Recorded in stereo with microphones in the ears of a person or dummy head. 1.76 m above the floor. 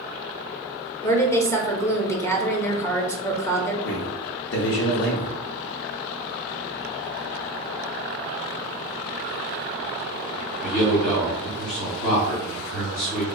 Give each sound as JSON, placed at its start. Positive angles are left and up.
{"t": 1.0, "sound": "a woman speaking", "side_deg": 10, "distance_m": 0.6}
{"t": 3.8, "sound": "a man speaking", "side_deg": 55, "distance_m": 0.7}
{"t": 10.6, "sound": "a man speaking", "side_deg": 70, "distance_m": 1.9}